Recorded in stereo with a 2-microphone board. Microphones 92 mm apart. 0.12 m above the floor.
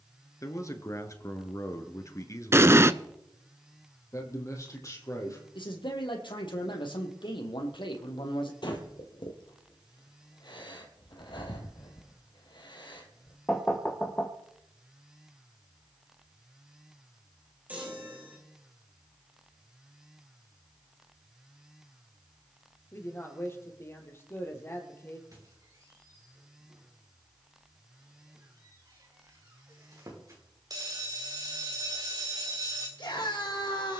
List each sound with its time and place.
0.4 s a man speaking: 35° left (ahead or behind), 2.0 m
2.5 s an explosion: 30° right (ahead or behind), 0.6 m
4.1 s a man speaking: 35° left (ahead or behind), 4.5 m
5.5 s a man speaking: 55° left (ahead or behind), 3.5 m
8.6 s breathing: 55° left (ahead or behind), 3 m
13.5 s knocking: 15° left (ahead or behind), 1.6 m
17.7 s a chime: 20° right (ahead or behind), 6 m
22.9 s a man speaking: 30° left (ahead or behind), 3.5 m
25.3 s a squeak: 40° right (ahead or behind), 6 m
30.7 s a bell: 45° right (ahead or behind), 3.5 m
33.0 s a scream: 60° left (ahead or behind), 6 m